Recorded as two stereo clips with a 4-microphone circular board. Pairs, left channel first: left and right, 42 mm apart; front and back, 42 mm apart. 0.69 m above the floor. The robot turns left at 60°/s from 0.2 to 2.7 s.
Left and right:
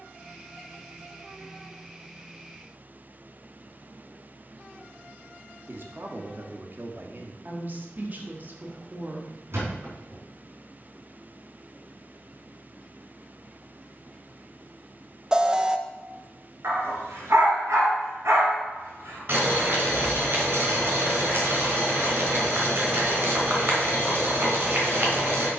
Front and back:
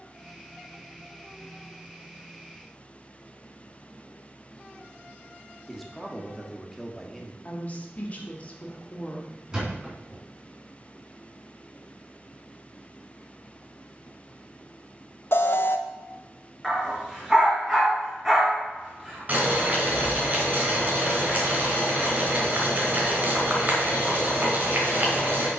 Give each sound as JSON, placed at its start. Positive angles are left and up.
{"t": 5.7, "sound": "a man speaking", "azimuth_deg": -80, "distance_m": 1.4}
{"t": 7.5, "sound": "a woman speaking", "azimuth_deg": -50, "distance_m": 1.6}
{"t": 9.5, "sound": "a thud", "azimuth_deg": -105, "distance_m": 3.5}
{"t": 15.3, "sound": "an alarm", "azimuth_deg": -15, "distance_m": 0.6}
{"t": 16.6, "sound": "a dog barking", "azimuth_deg": -95, "distance_m": 3.5}
{"t": 19.3, "sound": "boiling", "azimuth_deg": -125, "distance_m": 3.0}